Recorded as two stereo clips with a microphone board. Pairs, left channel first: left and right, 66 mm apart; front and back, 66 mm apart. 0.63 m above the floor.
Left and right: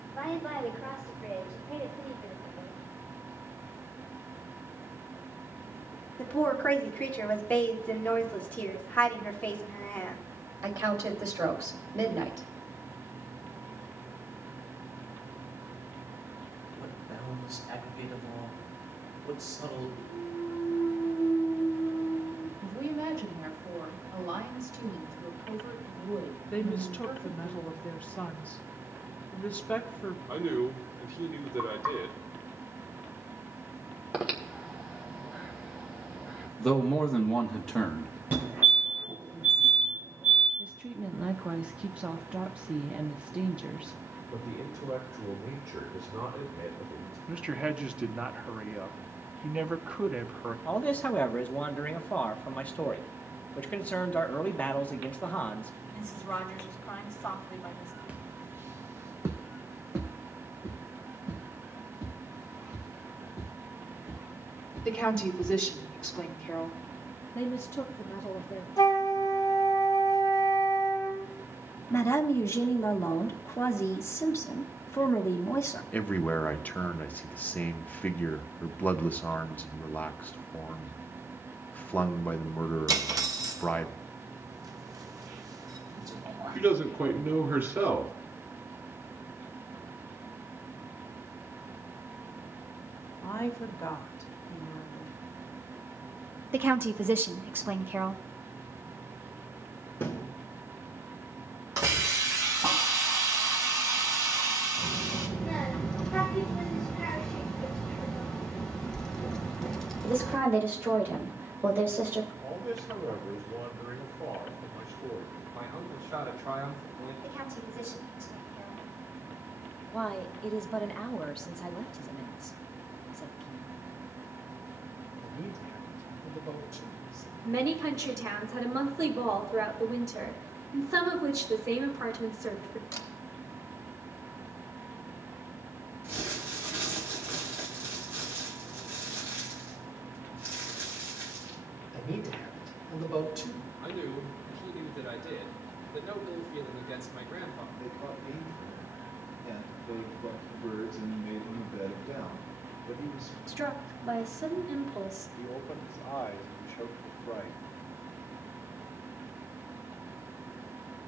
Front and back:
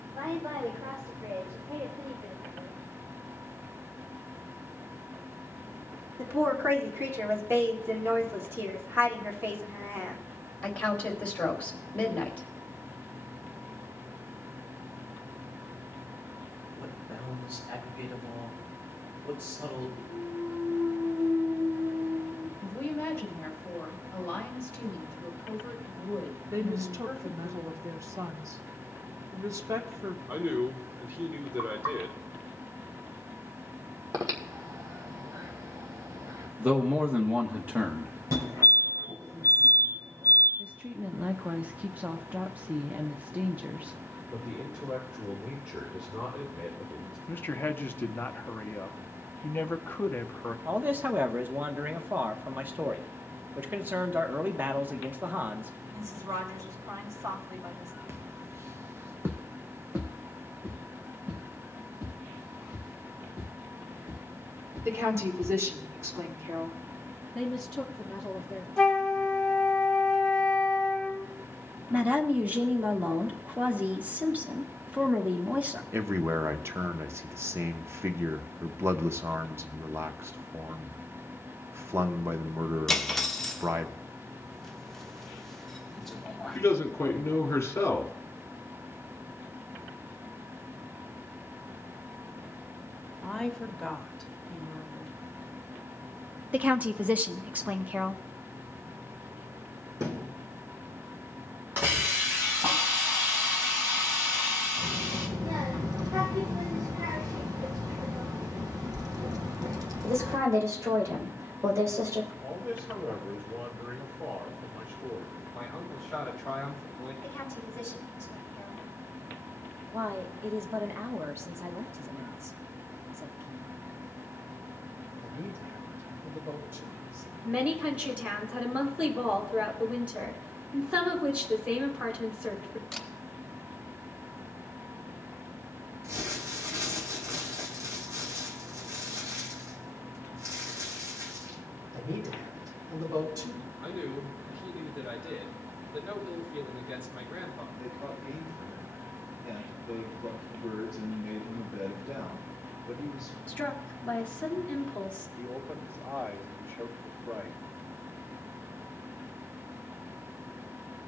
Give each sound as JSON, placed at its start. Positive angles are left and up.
{"t": 0.1, "sound": "a woman speaking", "azimuth_deg": 180, "distance_m": 3.0}
{"t": 6.2, "sound": "a woman speaking", "azimuth_deg": 145, "distance_m": 1.6}
{"t": 10.6, "sound": "a woman speaking", "azimuth_deg": -65, "distance_m": 2.5}
{"t": 16.8, "sound": "a man speaking", "azimuth_deg": -120, "distance_m": 6.0}
{"t": 20.0, "sound": "a clunk", "azimuth_deg": 130, "distance_m": 1.4}
{"t": 22.6, "sound": "a woman speaking", "azimuth_deg": -65, "distance_m": 3.0}
{"t": 26.5, "sound": "a woman speaking", "azimuth_deg": 155, "distance_m": 1.1}
{"t": 30.3, "sound": "a man speaking", "azimuth_deg": -125, "distance_m": 1.4}
{"t": 31.6, "sound": "knocking", "azimuth_deg": -150, "distance_m": 1.9}
{"t": 34.1, "sound": "breathing", "azimuth_deg": -160, "distance_m": 1.3}
{"t": 36.6, "sound": "a man speaking", "azimuth_deg": 165, "distance_m": 0.9}
{"t": 38.3, "sound": "a fire alarm", "azimuth_deg": -145, "distance_m": 5.0}
{"t": 40.6, "sound": "a woman speaking", "azimuth_deg": -140, "distance_m": 0.6}
{"t": 44.3, "sound": "a man speaking", "azimuth_deg": -105, "distance_m": 3.0}
{"t": 47.3, "sound": "a man speaking", "azimuth_deg": -30, "distance_m": 0.7}
{"t": 50.6, "sound": "a man speaking", "azimuth_deg": 140, "distance_m": 0.9}
{"t": 55.9, "sound": "a woman speaking", "azimuth_deg": 160, "distance_m": 2.5}
{"t": 58.1, "sound": "footsteps", "azimuth_deg": -150, "distance_m": 0.8}
{"t": 64.8, "sound": "a woman speaking", "azimuth_deg": 165, "distance_m": 1.7}
{"t": 67.3, "sound": "a woman speaking", "azimuth_deg": 75, "distance_m": 0.7}
{"t": 68.8, "sound": "a flute", "azimuth_deg": 80, "distance_m": 1.1}
{"t": 71.9, "sound": "a woman speaking", "azimuth_deg": 120, "distance_m": 1.2}
{"t": 75.9, "sound": "a man speaking", "azimuth_deg": 145, "distance_m": 0.8}
{"t": 82.9, "sound": "cutlery clinking", "azimuth_deg": -85, "distance_m": 0.8}
{"t": 86.5, "sound": "a man speaking", "azimuth_deg": -40, "distance_m": 2.0}
{"t": 93.2, "sound": "a woman speaking", "azimuth_deg": 85, "distance_m": 1.3}
{"t": 96.5, "sound": "a woman speaking", "azimuth_deg": -125, "distance_m": 0.7}
{"t": 100.0, "sound": "a thud", "azimuth_deg": 150, "distance_m": 1.8}
{"t": 101.8, "sound": "a hiss", "azimuth_deg": -125, "distance_m": 4.0}
{"t": 104.8, "sound": "a child speaking", "azimuth_deg": 170, "distance_m": 1.7}
{"t": 110.0, "sound": "a woman speaking", "azimuth_deg": -140, "distance_m": 3.0}
{"t": 112.4, "sound": "a man speaking", "azimuth_deg": -115, "distance_m": 3.5}
{"t": 115.5, "sound": "a man speaking", "azimuth_deg": -85, "distance_m": 4.5}
{"t": 117.2, "sound": "a woman speaking", "azimuth_deg": -60, "distance_m": 3.0}
{"t": 119.9, "sound": "a woman speaking", "azimuth_deg": 165, "distance_m": 1.0}
{"t": 125.2, "sound": "a man speaking", "azimuth_deg": -125, "distance_m": 3.5}
{"t": 127.4, "sound": "a woman speaking", "azimuth_deg": -110, "distance_m": 3.0}
{"t": 132.9, "sound": "a camera shutter", "azimuth_deg": 90, "distance_m": 1.8}
{"t": 136.0, "sound": "crumpling", "azimuth_deg": -140, "distance_m": 4.5}
{"t": 141.9, "sound": "a man speaking", "azimuth_deg": -175, "distance_m": 4.5}
{"t": 143.8, "sound": "a man speaking", "azimuth_deg": -115, "distance_m": 3.5}
{"t": 147.8, "sound": "a man speaking", "azimuth_deg": -130, "distance_m": 5.0}
{"t": 153.5, "sound": "a woman speaking", "azimuth_deg": -65, "distance_m": 1.6}
{"t": 155.4, "sound": "a man speaking", "azimuth_deg": 135, "distance_m": 2.0}